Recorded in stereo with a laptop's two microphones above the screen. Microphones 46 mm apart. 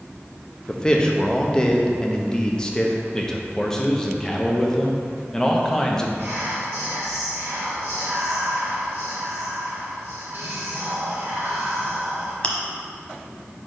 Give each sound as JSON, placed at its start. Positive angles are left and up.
{"t": 0.7, "sound": "a man speaking", "side_deg": 15, "distance_m": 0.8}
{"t": 3.1, "sound": "a man speaking", "side_deg": 10, "distance_m": 0.9}
{"t": 6.2, "sound": "whispering", "side_deg": -45, "distance_m": 0.8}
{"t": 12.4, "sound": "chewing", "side_deg": 25, "distance_m": 0.9}